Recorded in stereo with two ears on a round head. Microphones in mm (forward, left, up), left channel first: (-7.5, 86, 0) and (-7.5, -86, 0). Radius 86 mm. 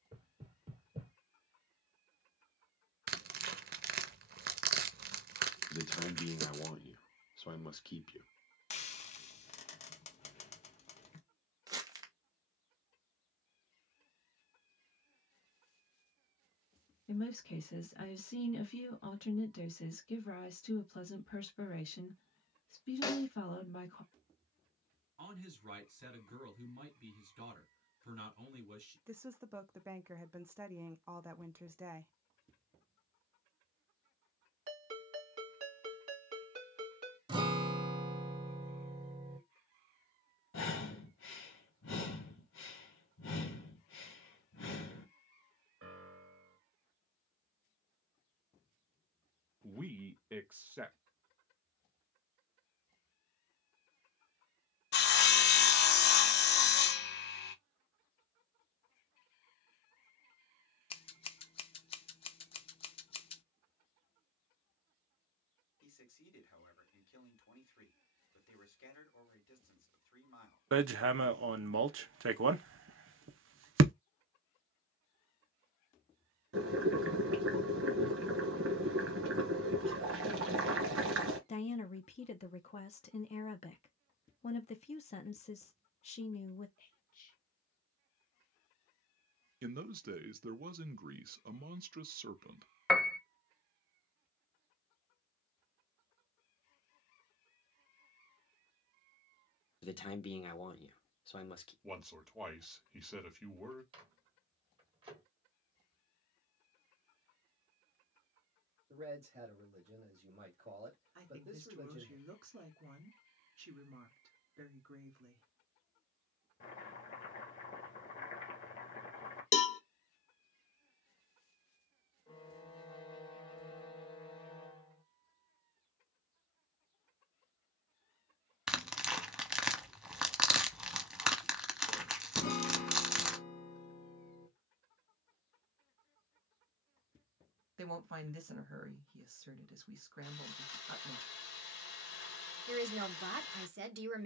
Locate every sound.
0.1 s knocking: 25° right (ahead or behind), 1.6 m
3.1 s tearing paper: 55° right (ahead or behind), 0.6 m
5.7 s a man speaking: 25° left (ahead or behind), 0.7 m
8.7 s frying: 35° left (ahead or behind), 0.6 m
11.7 s crumpling: 20° right (ahead or behind), 0.8 m
17.1 s a woman speaking: 70° left (ahead or behind), 1.6 m
23.0 s a snare drum: 20° left (ahead or behind), 0.6 m
25.2 s a man speaking: 40° right (ahead or behind), 3 m
29.1 s a woman speaking: 10° right (ahead or behind), 0.6 m
34.7 s a ringtone: 40° right (ahead or behind), 3 m
37.3 s a guitar: 25° right (ahead or behind), 0.9 m
40.5 s breathing: 75° left (ahead or behind), 2.5 m
45.8 s a piano: 70° right (ahead or behind), 1.5 m
49.6 s a man speaking: 10° right (ahead or behind), 0.6 m
54.9 s sawing: 60° left (ahead or behind), 0.7 m
60.9 s scissors: 30° left (ahead or behind), 0.6 m
65.8 s a man speaking: 70° left (ahead or behind), 3 m
70.7 s hammering: 70° right (ahead or behind), 0.5 m
76.5 s boiling: 70° right (ahead or behind), 2 m
81.5 s a woman speaking: 35° left (ahead or behind), 0.5 m
86.8 s whispering: 45° left (ahead or behind), 1.3 m
89.6 s a man speaking: 45° right (ahead or behind), 0.6 m
92.9 s a piano: centre (ahead or behind), 0.7 m
99.8 s a man speaking: 30° left (ahead or behind), 0.9 m
101.8 s a man speaking: 5° right (ahead or behind), 1.3 m
103.9 s a microwave: 25° right (ahead or behind), 1.7 m
108.9 s a man speaking: 35° right (ahead or behind), 1.8 m
111.2 s a woman speaking: 70° right (ahead or behind), 2 m
116.6 s chopping: 40° left (ahead or behind), 2.0 m
119.5 s a cowbell: 35° left (ahead or behind), 0.7 m
122.3 s a violin: 25° left (ahead or behind), 0.8 m
128.7 s tearing paper: 5° right (ahead or behind), 0.8 m
132.4 s a guitar: 45° left (ahead or behind), 0.9 m
137.8 s a woman speaking: 75° right (ahead or behind), 1.1 m
140.2 s sawing: 65° left (ahead or behind), 3 m
142.7 s a woman speaking: 60° right (ahead or behind), 0.9 m